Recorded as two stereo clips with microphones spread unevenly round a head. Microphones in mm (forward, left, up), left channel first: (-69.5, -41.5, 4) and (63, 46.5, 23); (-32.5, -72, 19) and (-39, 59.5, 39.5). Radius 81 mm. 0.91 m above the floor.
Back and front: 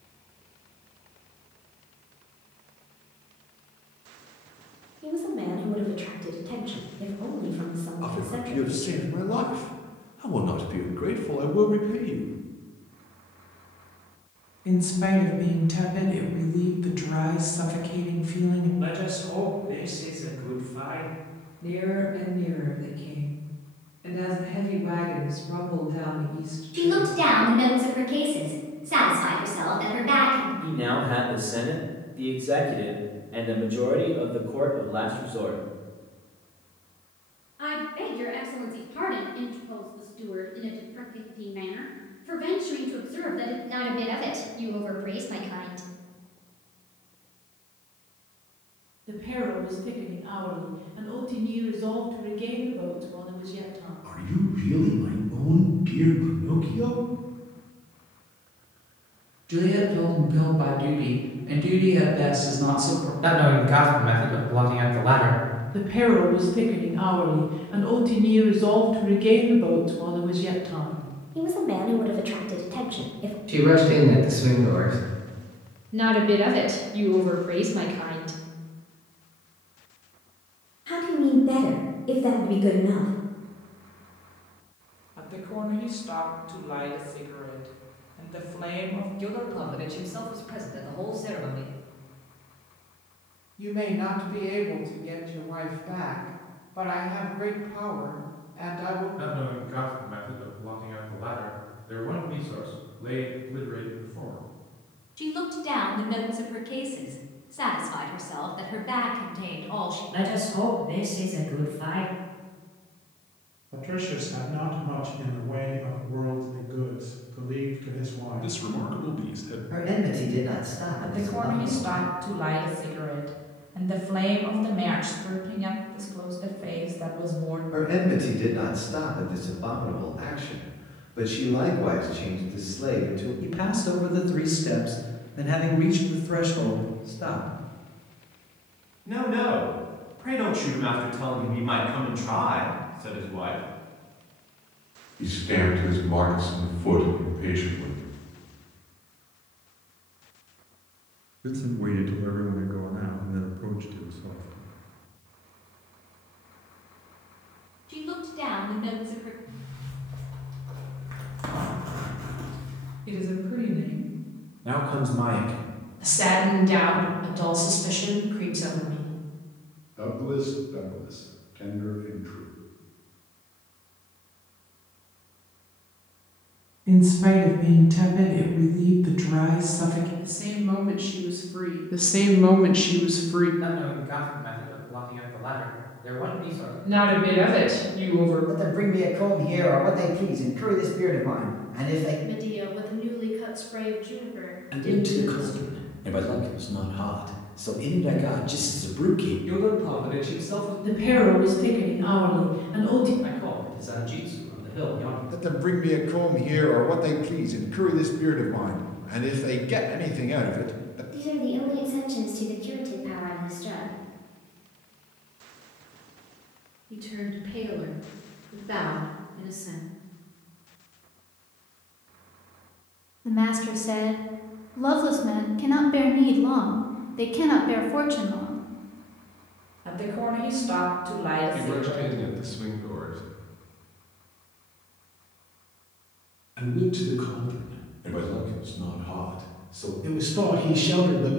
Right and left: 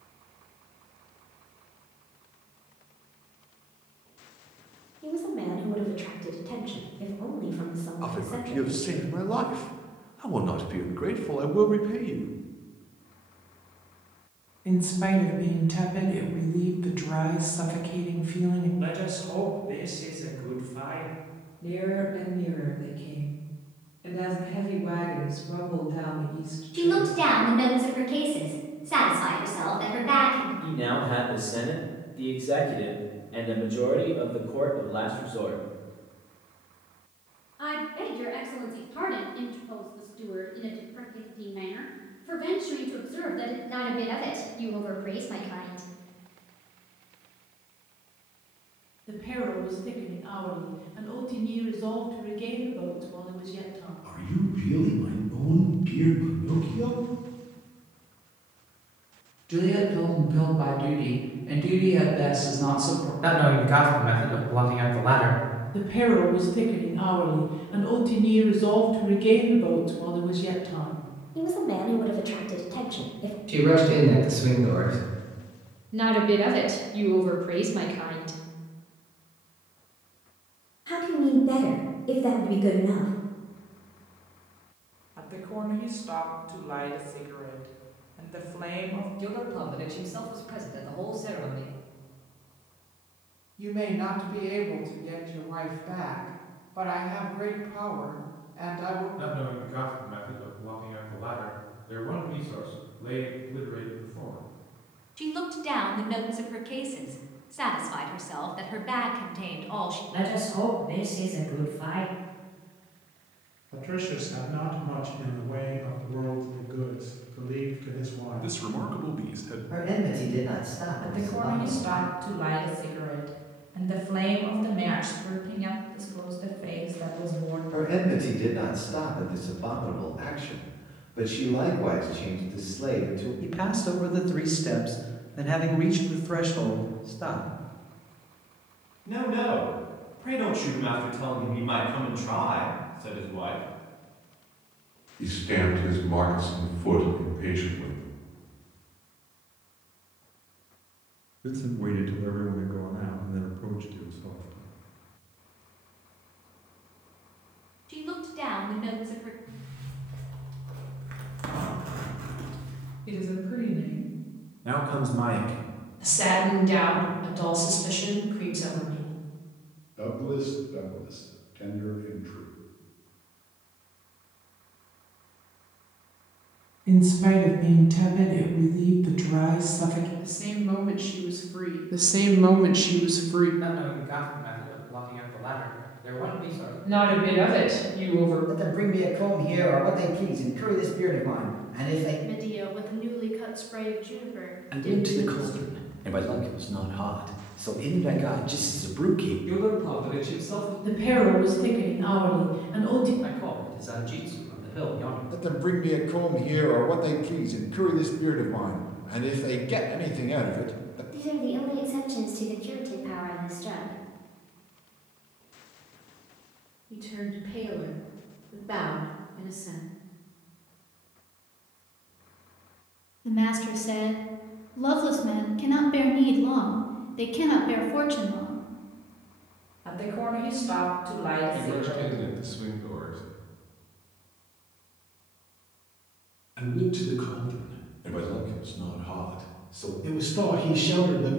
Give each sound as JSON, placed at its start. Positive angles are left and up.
{"t": 5.0, "sound": "a woman speaking", "azimuth_deg": -20, "distance_m": 0.8}
{"t": 8.0, "sound": "a man speaking", "azimuth_deg": -165, "distance_m": 0.5}
{"t": 14.7, "sound": "a woman speaking", "azimuth_deg": -160, "distance_m": 0.9}
{"t": 18.8, "sound": "a man speaking", "azimuth_deg": 85, "distance_m": 1.2}
{"t": 21.6, "sound": "a woman speaking", "azimuth_deg": -120, "distance_m": 1.4}
{"t": 26.7, "sound": "a woman speaking", "azimuth_deg": -5, "distance_m": 1.3}
{"t": 30.6, "sound": "a man speaking", "azimuth_deg": -50, "distance_m": 1.1}
{"t": 37.6, "sound": "a woman speaking", "azimuth_deg": -130, "distance_m": 0.7}
{"t": 43.6, "sound": "a woman speaking", "azimuth_deg": -15, "distance_m": 0.7}
{"t": 49.1, "sound": "a woman speaking", "azimuth_deg": -10, "distance_m": 1.0}
{"t": 54.0, "sound": "a man speaking", "azimuth_deg": -70, "distance_m": 1.3}
{"t": 59.5, "sound": "a woman speaking", "azimuth_deg": 5, "distance_m": 1.3}
{"t": 63.2, "sound": "a man speaking", "azimuth_deg": 20, "distance_m": 1.0}
{"t": 65.7, "sound": "a woman speaking", "azimuth_deg": -55, "distance_m": 0.6}
{"t": 71.3, "sound": "a woman speaking", "azimuth_deg": -50, "distance_m": 0.6}
{"t": 73.5, "sound": "a man speaking", "azimuth_deg": 60, "distance_m": 1.2}
{"t": 75.9, "sound": "a woman speaking", "azimuth_deg": 65, "distance_m": 0.7}
{"t": 80.9, "sound": "a woman speaking", "azimuth_deg": -115, "distance_m": 0.6}
{"t": 85.2, "sound": "a woman speaking", "azimuth_deg": 170, "distance_m": 0.9}
{"t": 89.2, "sound": "a man speaking", "azimuth_deg": 130, "distance_m": 0.9}
{"t": 93.6, "sound": "a woman speaking", "azimuth_deg": 150, "distance_m": 1.0}
{"t": 99.2, "sound": "a man speaking", "azimuth_deg": -60, "distance_m": 1.9}
{"t": 105.2, "sound": "a woman speaking", "azimuth_deg": -155, "distance_m": 0.7}
{"t": 110.1, "sound": "a man speaking", "azimuth_deg": 15, "distance_m": 1.9}
{"t": 113.7, "sound": "a man speaking", "azimuth_deg": 80, "distance_m": 0.8}
{"t": 118.4, "sound": "a man speaking", "azimuth_deg": 170, "distance_m": 0.6}
{"t": 119.7, "sound": "a man speaking", "azimuth_deg": 10, "distance_m": 1.7}
{"t": 121.0, "sound": "a woman speaking", "azimuth_deg": 105, "distance_m": 1.4}
{"t": 127.7, "sound": "a man speaking", "azimuth_deg": -95, "distance_m": 1.7}
{"t": 133.4, "sound": "a man speaking", "azimuth_deg": -165, "distance_m": 0.8}
{"t": 139.1, "sound": "a man speaking", "azimuth_deg": -60, "distance_m": 1.8}
{"t": 145.2, "sound": "a man speaking", "azimuth_deg": -95, "distance_m": 1.4}
{"t": 151.4, "sound": "a man speaking", "azimuth_deg": 55, "distance_m": 0.5}
{"t": 157.9, "sound": "a woman speaking", "azimuth_deg": -155, "distance_m": 0.6}
{"t": 159.5, "sound": "a zipper", "azimuth_deg": 100, "distance_m": 0.7}
{"t": 163.1, "sound": "a woman speaking", "azimuth_deg": -30, "distance_m": 0.9}
{"t": 164.7, "sound": "a man speaking", "azimuth_deg": 85, "distance_m": 0.6}
{"t": 166.0, "sound": "a woman speaking", "azimuth_deg": -110, "distance_m": 1.7}
{"t": 170.0, "sound": "a man speaking", "azimuth_deg": -75, "distance_m": 1.5}
{"t": 176.9, "sound": "a woman speaking", "azimuth_deg": 105, "distance_m": 1.6}
{"t": 180.2, "sound": "a woman speaking", "azimuth_deg": -45, "distance_m": 0.8}
{"t": 181.9, "sound": "a woman speaking", "azimuth_deg": 145, "distance_m": 0.5}
{"t": 183.6, "sound": "a man speaking", "azimuth_deg": 140, "distance_m": 1.1}
{"t": 186.8, "sound": "a woman speaking", "azimuth_deg": 0, "distance_m": 1.3}
{"t": 188.5, "sound": "a man speaking", "azimuth_deg": 105, "distance_m": 1.5}
{"t": 192.2, "sound": "a woman speaking", "azimuth_deg": -160, "distance_m": 1.0}
{"t": 194.7, "sound": "a man speaking", "azimuth_deg": 180, "distance_m": 0.7}
{"t": 199.5, "sound": "a man speaking", "azimuth_deg": -145, "distance_m": 1.8}
{"t": 200.8, "sound": "a woman speaking", "azimuth_deg": -140, "distance_m": 1.8}
{"t": 203.2, "sound": "a man speaking", "azimuth_deg": -155, "distance_m": 1.6}
{"t": 205.3, "sound": "a man speaking", "azimuth_deg": -120, "distance_m": 0.5}
{"t": 211.1, "sound": "a woman speaking", "azimuth_deg": -150, "distance_m": 1.3}
{"t": 216.9, "sound": "a woman speaking", "azimuth_deg": 15, "distance_m": 1.2}
{"t": 223.2, "sound": "a woman speaking", "azimuth_deg": -80, "distance_m": 0.5}
{"t": 229.8, "sound": "a woman speaking", "azimuth_deg": -15, "distance_m": 1.3}
{"t": 231.5, "sound": "a man speaking", "azimuth_deg": 130, "distance_m": 0.8}
{"t": 236.6, "sound": "a man speaking", "azimuth_deg": -105, "distance_m": 1.4}
{"t": 240.0, "sound": "a man speaking", "azimuth_deg": -40, "distance_m": 0.8}